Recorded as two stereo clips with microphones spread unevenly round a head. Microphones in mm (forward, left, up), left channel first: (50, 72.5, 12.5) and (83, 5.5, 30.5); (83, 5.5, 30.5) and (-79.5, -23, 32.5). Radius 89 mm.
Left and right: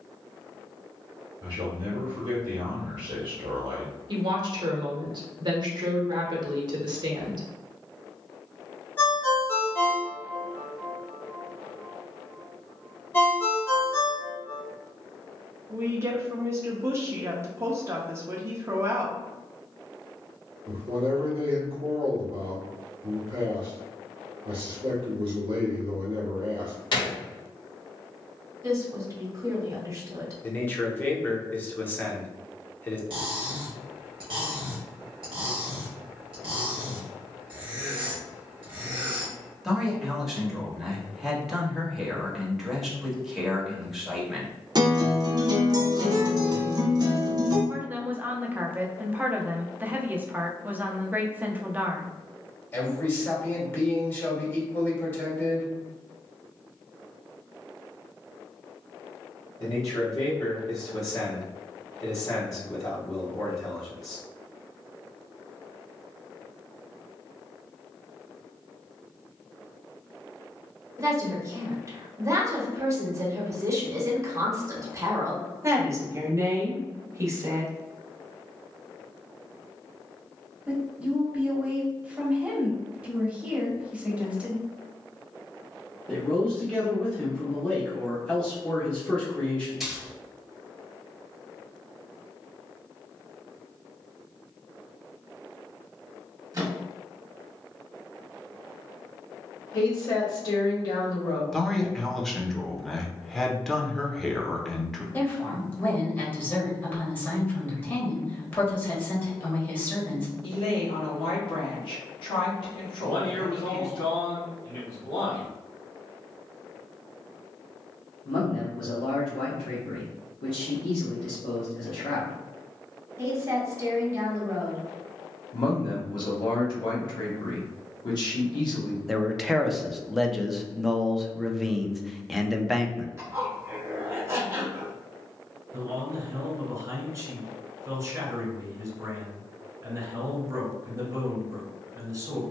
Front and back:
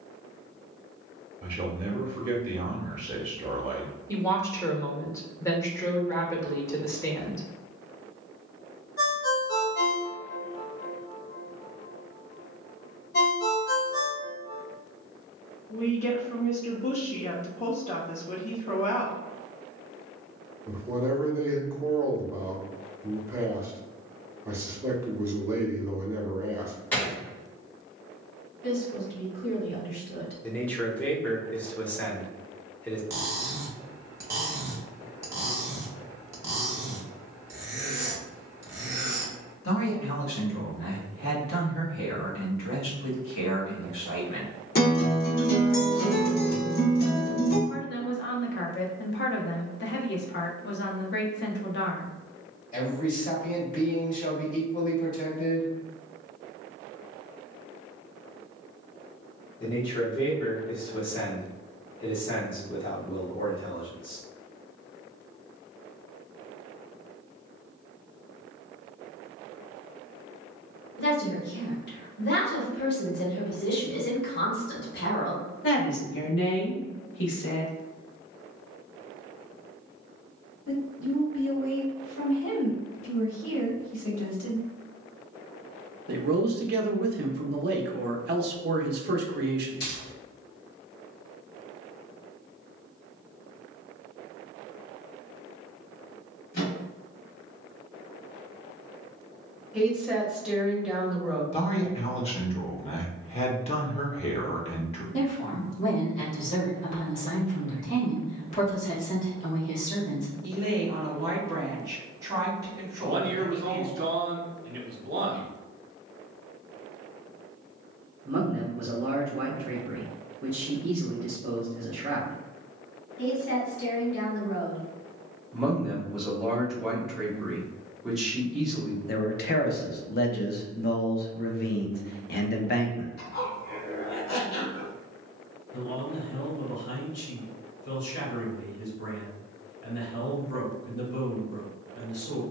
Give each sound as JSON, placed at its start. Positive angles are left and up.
{"t": 1.4, "sound": "a man speaking", "azimuth_deg": -110, "distance_m": 0.9}
{"t": 4.1, "sound": "a woman speaking", "azimuth_deg": -55, "distance_m": 0.9}
{"t": 9.0, "sound": "a ringtone", "azimuth_deg": 45, "distance_m": 1.2}
{"t": 15.7, "sound": "a woman speaking", "azimuth_deg": -5, "distance_m": 0.6}
{"t": 20.7, "sound": "a man speaking", "azimuth_deg": -95, "distance_m": 0.9}
{"t": 26.9, "sound": "a gunshot", "azimuth_deg": 90, "distance_m": 0.8}
{"t": 28.6, "sound": "a woman speaking", "azimuth_deg": -10, "distance_m": 1.7}
{"t": 30.4, "sound": "a man speaking", "azimuth_deg": 85, "distance_m": 0.8}
{"t": 33.1, "sound": "cutlery clinking", "azimuth_deg": -95, "distance_m": 0.8}
{"t": 39.6, "sound": "a man speaking", "azimuth_deg": 25, "distance_m": 1.5}
{"t": 44.8, "sound": "a guitar", "azimuth_deg": -30, "distance_m": 0.9}
{"t": 47.7, "sound": "a woman speaking", "azimuth_deg": 10, "distance_m": 0.8}
{"t": 52.7, "sound": "a man speaking", "azimuth_deg": 55, "distance_m": 2.0}
{"t": 59.6, "sound": "a man speaking", "azimuth_deg": 75, "distance_m": 1.3}
{"t": 71.0, "sound": "a woman speaking", "azimuth_deg": -10, "distance_m": 1.3}
{"t": 75.6, "sound": "a woman speaking", "azimuth_deg": -10, "distance_m": 1.2}
{"t": 80.7, "sound": "a woman speaking", "azimuth_deg": 15, "distance_m": 1.5}
{"t": 86.1, "sound": "a man speaking", "azimuth_deg": -175, "distance_m": 0.7}
{"t": 89.8, "sound": "a splash", "azimuth_deg": 10, "distance_m": 1.2}
{"t": 96.5, "sound": "a microwave", "azimuth_deg": -20, "distance_m": 1.2}
{"t": 99.7, "sound": "a woman speaking", "azimuth_deg": 105, "distance_m": 1.4}
{"t": 101.5, "sound": "a man speaking", "azimuth_deg": 45, "distance_m": 0.8}
{"t": 105.1, "sound": "a woman speaking", "azimuth_deg": 60, "distance_m": 1.6}
{"t": 110.4, "sound": "a woman speaking", "azimuth_deg": 120, "distance_m": 1.4}
{"t": 113.0, "sound": "a man speaking", "azimuth_deg": 160, "distance_m": 1.0}
{"t": 118.2, "sound": "a man speaking", "azimuth_deg": 135, "distance_m": 0.8}
{"t": 123.2, "sound": "a woman speaking", "azimuth_deg": -10, "distance_m": 1.6}
{"t": 125.5, "sound": "a man speaking", "azimuth_deg": 105, "distance_m": 1.1}
{"t": 129.1, "sound": "a man speaking", "azimuth_deg": 35, "distance_m": 0.7}
{"t": 133.2, "sound": "a zipper", "azimuth_deg": 0, "distance_m": 1.3}
{"t": 135.7, "sound": "a man speaking", "azimuth_deg": -15, "distance_m": 1.7}